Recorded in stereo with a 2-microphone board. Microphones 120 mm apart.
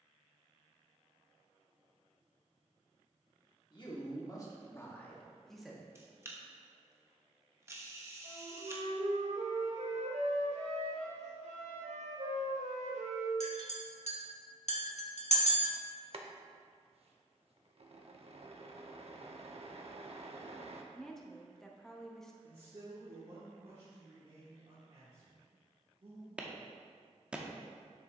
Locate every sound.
3.7 s a man speaking: 40° left (ahead or behind), 1.7 m; by 5.8 s 5° right (ahead or behind), 1.1 m
6.0 s a camera shutter: 20° right (ahead or behind), 1.0 m
8.2 s a flute: 65° right (ahead or behind), 1.3 m
13.4 s a clink: 65° left (ahead or behind), 1.1 m
16.1 s boiling: 55° right (ahead or behind), 0.7 m
20.9 s a woman speaking: 5° left (ahead or behind), 0.7 m
22.4 s a man speaking: 45° right (ahead or behind), 1.8 m
26.4 s a clap: 10° right (ahead or behind), 0.8 m